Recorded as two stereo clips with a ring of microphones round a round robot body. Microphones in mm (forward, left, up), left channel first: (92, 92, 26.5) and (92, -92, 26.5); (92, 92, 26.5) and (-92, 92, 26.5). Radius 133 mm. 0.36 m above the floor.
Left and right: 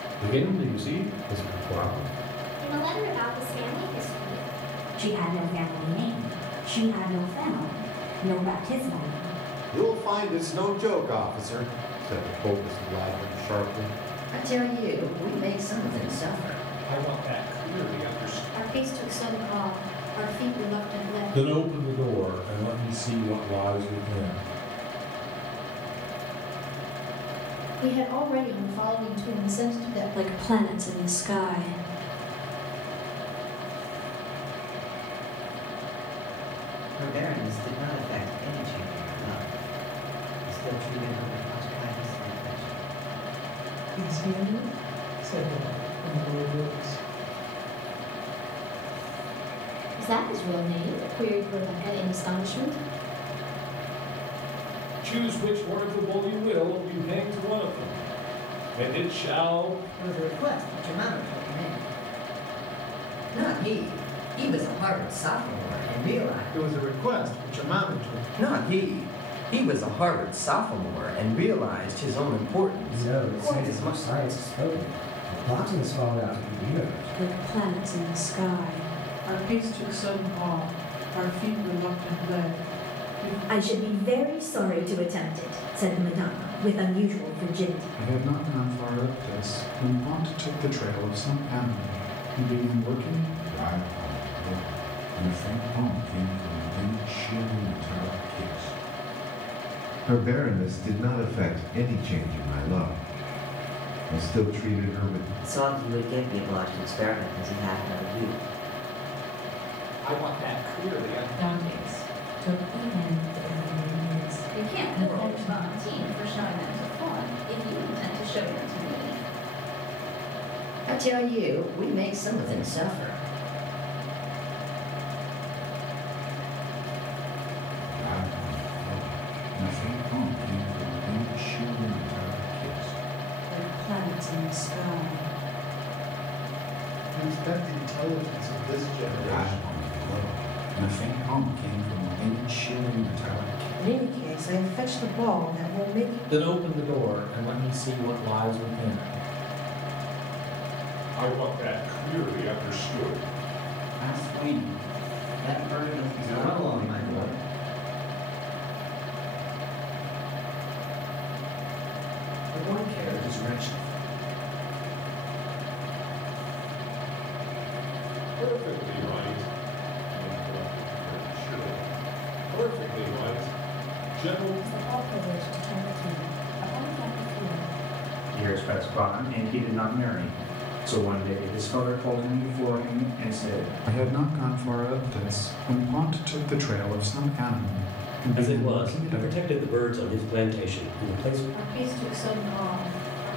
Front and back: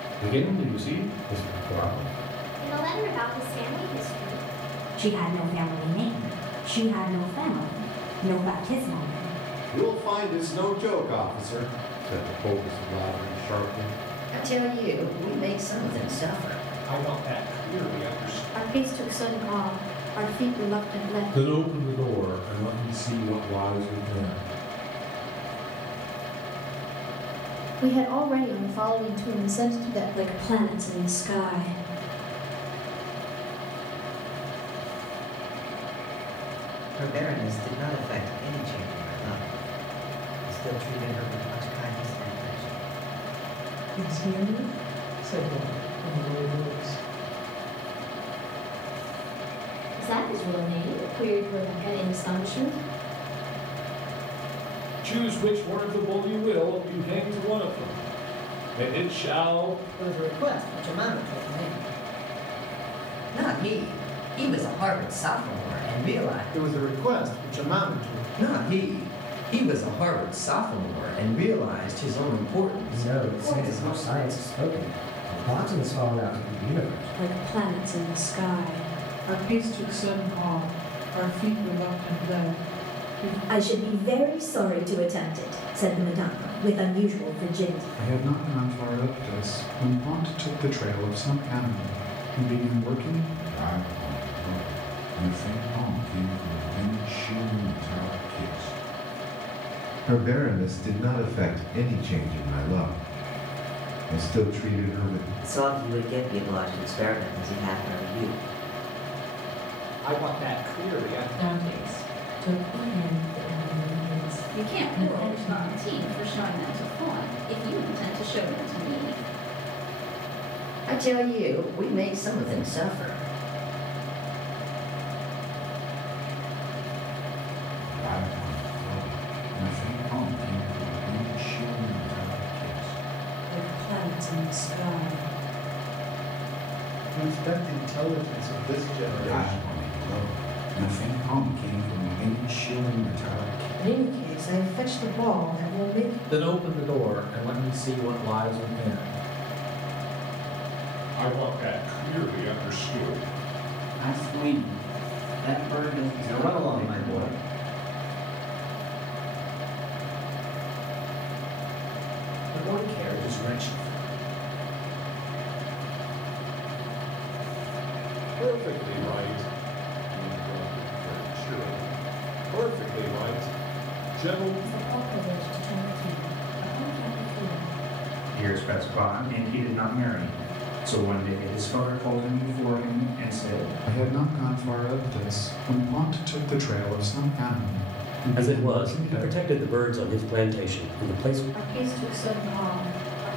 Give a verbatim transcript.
Again, do you see? This wow. In a letter about his family history, she had no family name. She had no family, no baptismal name. You'll find it's no joke, officer, said the focus loudly and sharply. I tell you, we make some of them suffer. I want that clearly understood. Our face took sudden awe. Our feet reluctant left. Then open the door and let me see what lies within. We had already on the following twin sensed to that like planets in the sky. Her barrenness did not affect any change in her love. He still treated her with much kindness and affection. Is he in it? Said Bob in a low voice. Is that his real name? Queried Rebecca in astonishment. Choose which one of the bull you will, you hang to one of them. And it shall... It was a request, but Jemima told the name. Not he. He was a Harvard sophomore and realized... It was a request, but Jemima told him. Not he. He was a Harvard sophomore and realized his own importance. No, it seems as much science is spoken. Quantum has fallen out of the universe. Like planets in the sky. Our pace took sudden awe. Our feet reluctant led. I should be very sorry to attempt it, said the Madonna, with unusual frigidity. I had not gone far up this when Bont took the trail of some animal and began working. I and from Bont came from wind shielding metallic kicks. Her barrenness did not affect any change in my love. I still treated her with... I saw that you would again be obliged to experiment as he had her you. I want that clearly. Dante's. Took in the You can't quarrel with Valentine for showing them to Fawn if you intend to show them to me. I tell you, we make some of them suffer. Like planets in the sky. I respect the intelligence of this generation. My faint hum came from a wind shielding metallic. In any case, I have fetched the ball that will make... Then open the door and let me see what lies within. I want that clearly understood. That's sweet. That bird is a run along, my boy. The boy carriage is wretched. Perfectly right. Perfectly right. Gentle. Here is Professor Bond, and he did not marry. So one day his father called him before him and said, I had not gone far up this when Pont took the trail of some animal. As it was, he protected the birds on his plantation in the place where... Our peace took sudden awe.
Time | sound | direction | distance
0.2 | a man speaking | 30° left | 1.9 m
2.6 | a woman speaking | 80° right | 1.1 m
5.0 | a woman speaking | 160° right | 1.6 m
9.7 | a man speaking | 40° right | 1.1 m
14.3 | a woman speaking | 165° right | 1.2 m
16.9 | a man speaking | 95° right | 1.4 m
18.6 | a woman speaking | 105° left | 1.3 m
21.3 | a man speaking | 65° right | 1.2 m
27.8 | a woman speaking | 110° left | 1.2 m
30.1 | a woman speaking | 5° left | 1.0 m
37.0 | a man speaking | 85° left | 1.6 m
44.0 | a woman speaking | 90° right | 1.0 m
50.0 | a woman speaking | 55° right | 1.0 m
55.0 | a man speaking | 135° right | 1.3 m
60.0 | a man speaking | 125° left | 1.4 m
63.3 | a woman speaking | 95° left | 2.5 m
66.5 | a man speaking | 165° left | 1.1 m
68.4 | a woman speaking | 15° left | 1.6 m
72.9 | a man speaking | 115° right | 2.5 m
77.2 | a woman speaking | 115° left | 0.9 m
79.3 | a woman speaking | 170° left | 2.5 m
83.5 | a woman speaking | 150° right | 0.8 m
88.0 | a man speaking | 75° left | 1.1 m
93.3 | a man speaking | 145° right | 2.5 m
100.1 | a man speaking | 160° right | 2.5 m
105.4 | a man speaking | 130° right | 1.1 m
110.0 | a man speaking | 135° left | 0.9 m
111.4 | a woman speaking | 50° left | 1.7 m
114.5 | a woman speaking | 170° right | 1.4 m
120.9 | a woman speaking | 100° right | 0.9 m
127.8 | a man speaking | 125° right | 2.0 m
133.5 | a woman speaking | straight behind | 1.1 m
137.2 | a man speaking | 75° left | 2 m
139.1 | a man speaking | 55° left | 1.2 m
143.8 | a woman speaking | 35° left | 1.2 m
146.3 | a man speaking | 95° right | 1.0 m
151.2 | a man speaking | 175° left | 2.5 m
154.0 | a man speaking | 170° right | 2.5 m
156.2 | a man speaking | 105° left | 2.5 m
162.5 | a man speaking | 170° right | 1.3 m
168.4 | a man speaking | 125° left | 1.0 m
174.6 | a woman speaking | 20° left | 2 m
178.3 | a man speaking | 170° right | 2 m
183.9 | a man speaking | 30° right | 0.9 m
188.4 | a man speaking | 120° left | 1.0 m
191.5 | a woman speaking | 150° left | 2 m